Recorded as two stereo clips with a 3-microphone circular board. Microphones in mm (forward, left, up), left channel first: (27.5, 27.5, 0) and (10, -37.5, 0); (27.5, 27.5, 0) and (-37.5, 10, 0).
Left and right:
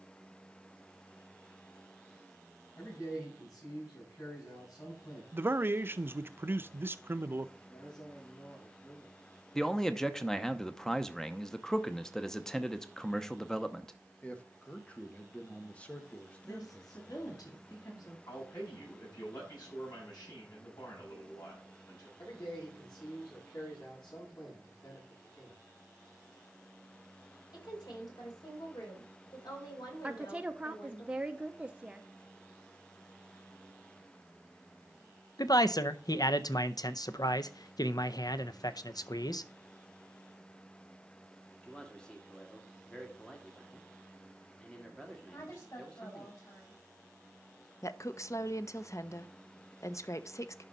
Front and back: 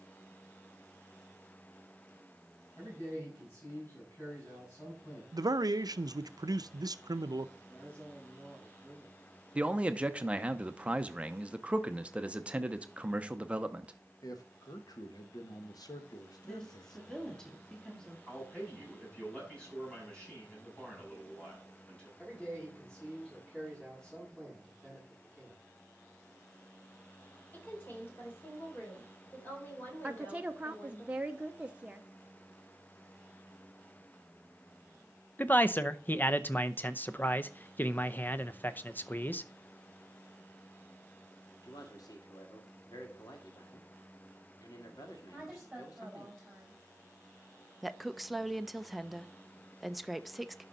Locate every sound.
2.8 s a man speaking: 65° left, 6 m
5.3 s a man speaking: 160° right, 0.5 m
7.6 s a man speaking: 85° left, 7.5 m
9.6 s a man speaking: 150° left, 0.7 m
14.2 s a man speaking: 5° left, 1.2 m
16.4 s a woman speaking: 95° left, 2.5 m
18.3 s a man speaking: 90° left, 7 m
22.2 s a man speaking: 90° left, 7.5 m
27.5 s a woman speaking: 75° left, 3.5 m
30.0 s a woman speaking: 145° right, 0.6 m
35.4 s a man speaking: 75° left, 0.6 m
41.6 s a man speaking: straight ahead, 2 m
45.3 s a woman speaking: 105° left, 6 m
47.8 s a woman speaking: 105° left, 0.6 m